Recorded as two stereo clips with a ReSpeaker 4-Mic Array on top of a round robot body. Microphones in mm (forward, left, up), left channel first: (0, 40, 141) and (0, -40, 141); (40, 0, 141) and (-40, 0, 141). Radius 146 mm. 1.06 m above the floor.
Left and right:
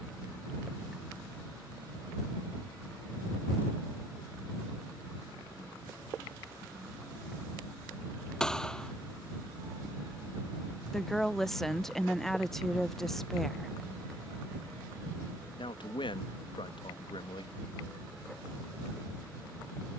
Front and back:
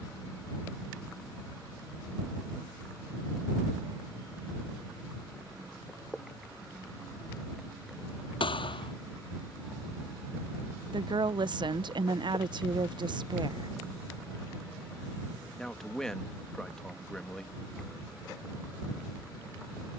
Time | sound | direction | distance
8.4 | a thud | 10° left | ?
10.9 | a woman speaking | 175° left | ?
15.5 | a man speaking | 85° left | ?